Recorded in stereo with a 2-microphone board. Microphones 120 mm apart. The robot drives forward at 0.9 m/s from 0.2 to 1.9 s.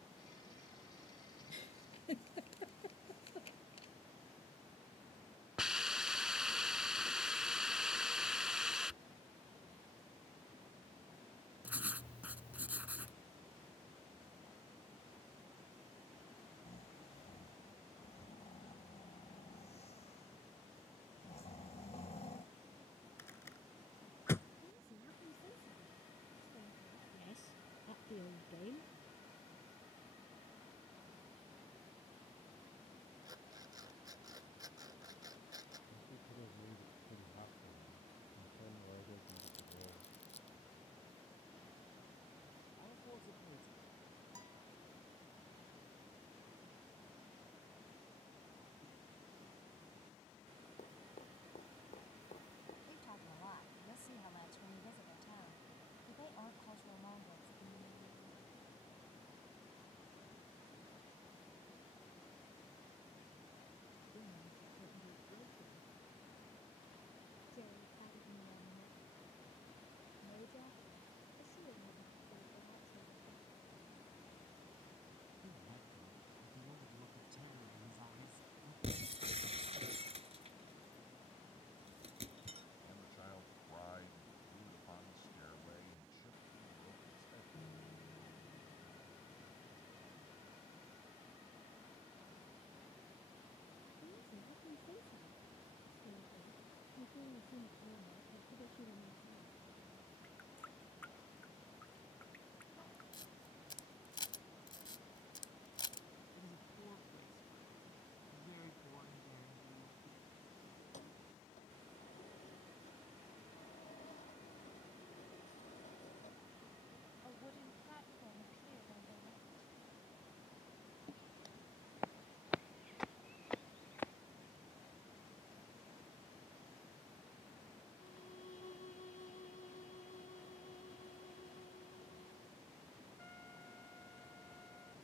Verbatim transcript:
The old game. We could have made it pretty hot for them and turned the light open at the door. I was disappointed. We've talked a lot. You'll see how much when you visit their town. They aren't cultural mongrels. Jerry patted me on the neck. No, Jack, I see what you're looking for the hot tub. You're right, though. If you wanted to look at terror in his eyes. And the child cried and flew upon the stairway and chipped and broke its head. Easy, how can you say so? Before you see the camera, I put it to the myself. It is a poor place. Very poor and very blue. A wooden platform appeared on the left.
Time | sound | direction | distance
1.5 | a giggle | 85° left | ?
5.6 | a hiss | 5° right (ahead or behind) | ?
11.6 | writing | 15° right (ahead or behind) | ?
16.6 | snoring | 60° left (ahead or behind) | ?
23.2 | a rattle | 20° left (ahead or behind) | ?
24.6 | a woman speaking | 30° left (ahead or behind) | ?
27.1 | a woman speaking | 75° left (ahead or behind) | ?
33.2 | an alarm clock | 30° right (ahead or behind) | ?
35.9 | a man speaking | 85° left | ?
39.3 | crumpling | 60° left (ahead or behind) | ?
42.8 | a man speaking | 40° left (ahead or behind) | ?
44.4 | a guitar | 30° right (ahead or behind) | ?
50.8 | dripping | 70° left (ahead or behind) | ?
52.9 | a woman speaking | 45° left (ahead or behind) | ?
57.6 | a piano | 40° left (ahead or behind) | ?
64.1 | a man speaking | 40° left (ahead or behind) | ?
67.5 | a woman speaking | 60° left (ahead or behind) | ?
75.4 | a man speaking | 45° right (ahead or behind) | ?
78.8 | breaking glass | 60° right (ahead or behind) | ?
82.8 | a man speaking | 30° left (ahead or behind) | ?
87.5 | a piano | 40° left (ahead or behind) | ?
94.0 | a woman speaking | 55° left (ahead or behind) | ?
100.2 | a running tap | 15° left (ahead or behind) | ?
103.1 | a camera shutter | 40° left (ahead or behind) | ?
106.3 | a woman speaking | 30° left (ahead or behind) | ?
110.8 | keys jangling | 80° left | ?
117.2 | a woman speaking | 10° left (ahead or behind) | ?
121.1 | footsteps | 35° right (ahead or behind) | ?
128.0 | a violin | 85° left | ?
133.2 | a trumpet | 20° left (ahead or behind) | ?